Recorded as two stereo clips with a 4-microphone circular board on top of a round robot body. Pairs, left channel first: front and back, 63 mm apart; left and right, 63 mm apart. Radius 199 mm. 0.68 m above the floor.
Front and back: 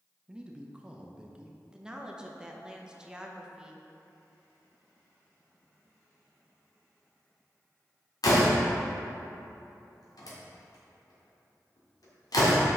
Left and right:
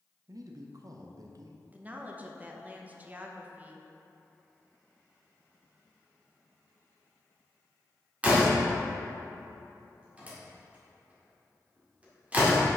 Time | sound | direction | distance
0.3 | a man speaking | 105° right | 0.8 m
1.7 | a woman speaking | 115° right | 1.1 m
8.2 | a door slam | 20° right | 1.7 m